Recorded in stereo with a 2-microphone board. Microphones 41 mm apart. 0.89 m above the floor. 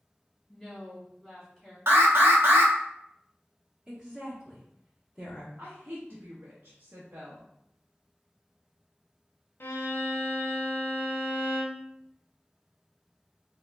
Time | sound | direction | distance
0.5 | a woman speaking | 15° left (ahead or behind) | 1.7 m
1.9 | an alarm | 60° right (ahead or behind) | 0.7 m
3.9 | a woman speaking | 15° right (ahead or behind) | 1.5 m
5.6 | a woman speaking | 45° right (ahead or behind) | 0.8 m
9.6 | a violin | 60° left (ahead or behind) | 0.7 m